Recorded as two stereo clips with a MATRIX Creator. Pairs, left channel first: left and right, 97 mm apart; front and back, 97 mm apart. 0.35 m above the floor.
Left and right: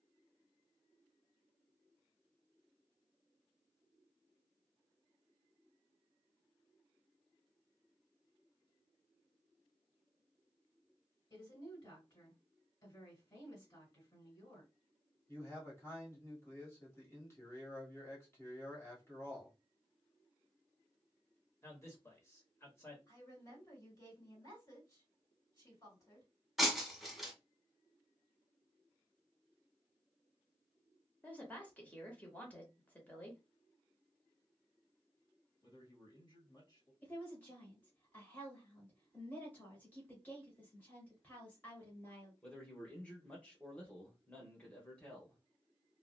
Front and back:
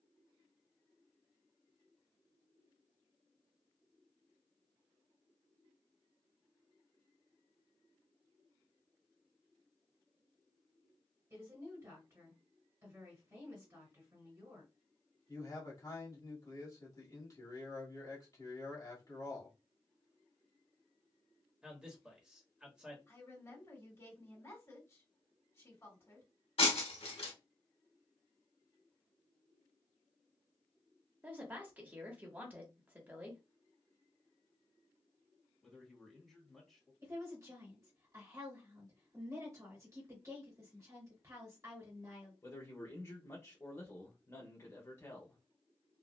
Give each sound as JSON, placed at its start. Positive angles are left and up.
{"t": 11.3, "sound": "a woman speaking", "azimuth_deg": 135, "distance_m": 1.6}
{"t": 15.3, "sound": "a man speaking", "azimuth_deg": 35, "distance_m": 1.4}
{"t": 21.6, "sound": "a man speaking", "azimuth_deg": 110, "distance_m": 1.0}
{"t": 23.1, "sound": "a woman speaking", "azimuth_deg": 55, "distance_m": 2.0}
{"t": 26.6, "sound": "breaking glass", "azimuth_deg": 0, "distance_m": 0.9}
{"t": 31.2, "sound": "a woman speaking", "azimuth_deg": 135, "distance_m": 0.9}
{"t": 35.6, "sound": "a man speaking", "azimuth_deg": 90, "distance_m": 1.6}
{"t": 37.0, "sound": "a woman speaking", "azimuth_deg": 150, "distance_m": 1.3}
{"t": 42.4, "sound": "a man speaking", "azimuth_deg": 25, "distance_m": 0.9}